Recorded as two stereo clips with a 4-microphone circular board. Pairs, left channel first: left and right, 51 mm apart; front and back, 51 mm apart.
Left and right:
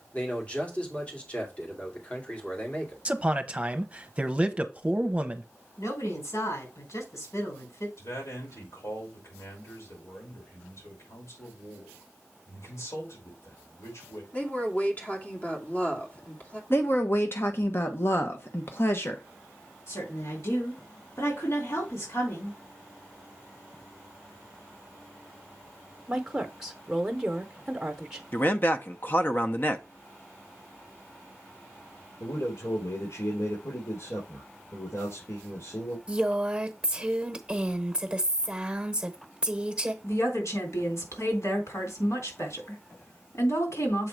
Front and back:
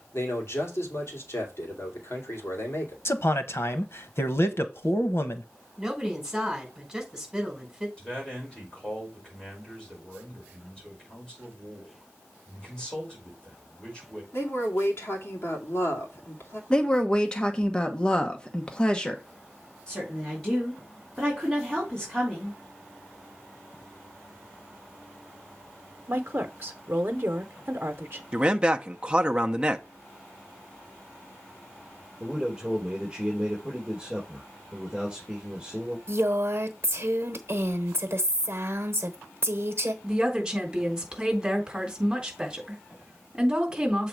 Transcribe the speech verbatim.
They know just as much as Jeff did about the countries where they make them. Once upon a time, there lived a poor woman. Nobody inside, but just the spittle and fit. To that end, he called the commanders that were under him to a council of war and consulted with them which way. They were away talking about love and pleasure. They were away talking about love and pleasure. Certainly I do, but I could not help his coming. My clerks, Roland York and Arthur Ch- He ran back and caught her around the neck. The widow told me that she had made a pretty good supper, but without speaking a single... You're tuned in to the sounds of D J... The other champions played their parts much better, and all came off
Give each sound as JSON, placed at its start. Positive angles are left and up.
{"t": 0.1, "sound": "a man speaking", "azimuth_deg": 25, "distance_m": 2.5}
{"t": 3.0, "sound": "a man speaking", "azimuth_deg": -25, "distance_m": 1.0}
{"t": 5.8, "sound": "a woman speaking", "azimuth_deg": 95, "distance_m": 5.0}
{"t": 8.0, "sound": "a man speaking", "azimuth_deg": 70, "distance_m": 5.5}
{"t": 14.3, "sound": "a woman speaking", "azimuth_deg": 30, "distance_m": 2.5}
{"t": 16.7, "sound": "a woman speaking", "azimuth_deg": 65, "distance_m": 1.0}
{"t": 19.9, "sound": "a woman speaking", "azimuth_deg": 70, "distance_m": 3.5}
{"t": 26.1, "sound": "a woman speaking", "azimuth_deg": -170, "distance_m": 0.8}
{"t": 28.3, "sound": "a man speaking", "azimuth_deg": 115, "distance_m": 0.7}
{"t": 32.2, "sound": "a man speaking", "azimuth_deg": 105, "distance_m": 4.0}
{"t": 36.1, "sound": "a woman speaking", "azimuth_deg": -160, "distance_m": 0.9}
{"t": 40.0, "sound": "a woman speaking", "azimuth_deg": 100, "distance_m": 3.5}